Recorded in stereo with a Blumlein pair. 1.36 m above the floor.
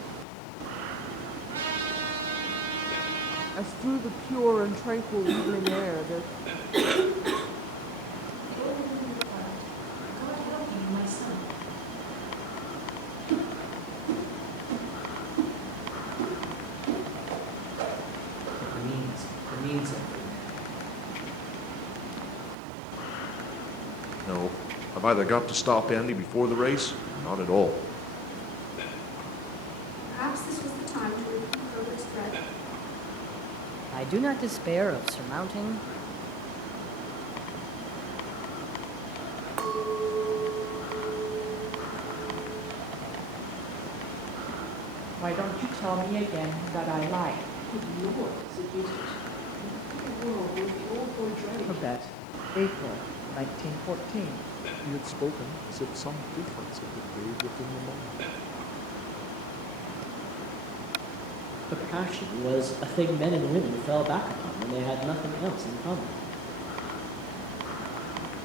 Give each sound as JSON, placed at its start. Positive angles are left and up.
{"t": 1.5, "sound": "a trumpet", "azimuth_deg": -70, "distance_m": 5.5}
{"t": 3.6, "sound": "a woman speaking", "azimuth_deg": 0, "distance_m": 0.6}
{"t": 5.2, "sound": "a cough", "azimuth_deg": -10, "distance_m": 2.5}
{"t": 8.5, "sound": "a woman speaking", "azimuth_deg": -60, "distance_m": 8.0}
{"t": 13.3, "sound": "a whoosh", "azimuth_deg": -55, "distance_m": 3.0}
{"t": 18.6, "sound": "a man speaking", "azimuth_deg": -5, "distance_m": 5.5}
{"t": 24.2, "sound": "a man speaking", "azimuth_deg": 15, "distance_m": 1.6}
{"t": 30.1, "sound": "a woman speaking", "azimuth_deg": 40, "distance_m": 9.0}
{"t": 33.9, "sound": "a man speaking", "azimuth_deg": -10, "distance_m": 1.2}
{"t": 39.6, "sound": "a clink", "azimuth_deg": -25, "distance_m": 1.8}
{"t": 45.2, "sound": "a woman speaking", "azimuth_deg": -10, "distance_m": 2.5}
{"t": 47.7, "sound": "a woman speaking", "azimuth_deg": 30, "distance_m": 6.0}
{"t": 51.7, "sound": "a woman speaking", "azimuth_deg": 25, "distance_m": 1.2}
{"t": 54.8, "sound": "a man speaking", "azimuth_deg": 15, "distance_m": 0.7}
{"t": 61.7, "sound": "a man speaking", "azimuth_deg": -10, "distance_m": 1.9}